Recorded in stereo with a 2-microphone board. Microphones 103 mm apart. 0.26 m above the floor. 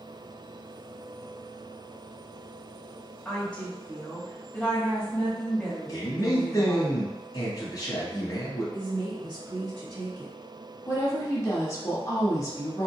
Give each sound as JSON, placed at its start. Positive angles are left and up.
{"t": 3.2, "sound": "a woman speaking", "side_deg": 10, "distance_m": 1.6}
{"t": 5.9, "sound": "a man speaking", "side_deg": 40, "distance_m": 1.5}
{"t": 8.7, "sound": "a woman speaking", "side_deg": -50, "distance_m": 2.0}
{"t": 10.9, "sound": "a woman speaking", "side_deg": 30, "distance_m": 1.4}